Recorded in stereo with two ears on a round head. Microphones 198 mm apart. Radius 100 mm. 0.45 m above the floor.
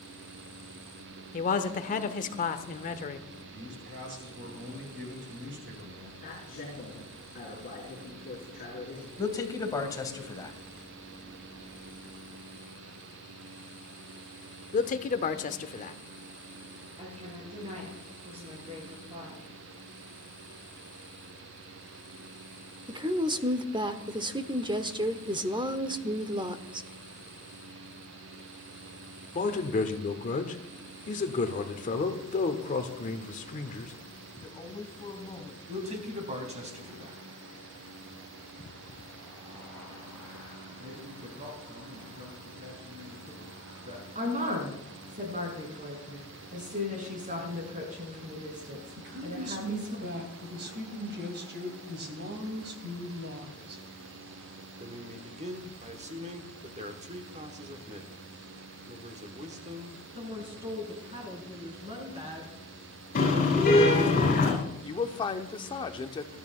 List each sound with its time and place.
1.3 s a man speaking: 35° left (ahead or behind), 1.1 m
3.5 s a man speaking: 50° right (ahead or behind), 6.5 m
6.2 s a man speaking: 40° left (ahead or behind), 5 m
9.2 s a man speaking: 15° left (ahead or behind), 2.5 m
14.7 s a man speaking: 35° left (ahead or behind), 1.0 m
17.0 s a woman speaking: 30° right (ahead or behind), 8 m
22.9 s a woman speaking: 20° right (ahead or behind), 0.9 m
29.4 s a man speaking: 35° left (ahead or behind), 1.6 m
34.4 s a woman speaking: 20° left (ahead or behind), 3 m
35.7 s a man speaking: 30° right (ahead or behind), 3.5 m
40.8 s a man speaking: 30° right (ahead or behind), 4.5 m
44.1 s a woman speaking: 40° right (ahead or behind), 5 m
49.0 s a woman speaking: 50° right (ahead or behind), 2.5 m
54.8 s a man speaking: 30° right (ahead or behind), 1.4 m
60.1 s a woman speaking: 25° right (ahead or behind), 4 m
63.1 s a car horn: 40° left (ahead or behind), 8.5 m
64.8 s a man speaking: 20° left (ahead or behind), 0.9 m